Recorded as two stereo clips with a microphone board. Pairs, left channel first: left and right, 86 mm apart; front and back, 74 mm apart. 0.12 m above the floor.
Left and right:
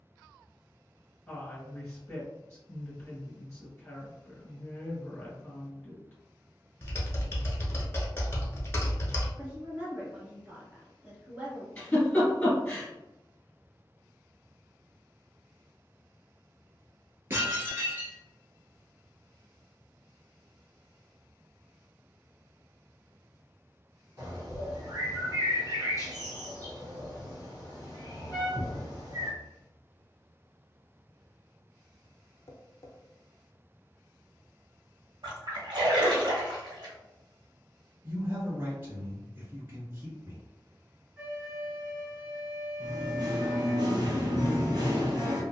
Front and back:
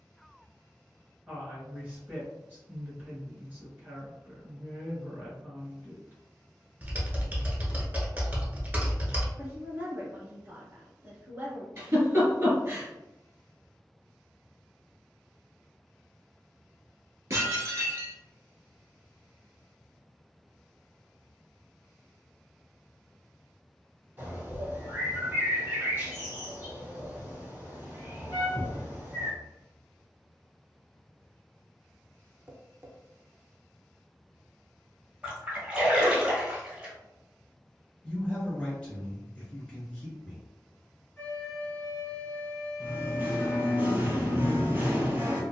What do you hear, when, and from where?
1.3 s a woman speaking: 160° left, 1.6 m
6.8 s typing on a keyboard: 130° left, 0.9 m
9.4 s a woman speaking: 140° right, 1.4 m
11.8 s a giggle: 150° left, 1.4 m
17.3 s dishes clattering: 145° right, 1.2 m
24.2 s a bird: 120° right, 1.9 m
28.3 s a trumpet: 130° right, 1.7 m
32.5 s tapping: 130° left, 0.6 m
35.2 s a splash: 110° right, 1.3 m
38.0 s a man speaking: 60° right, 1.7 m
41.2 s a flute: 65° right, 1.6 m
42.8 s singing: 115° right, 0.9 m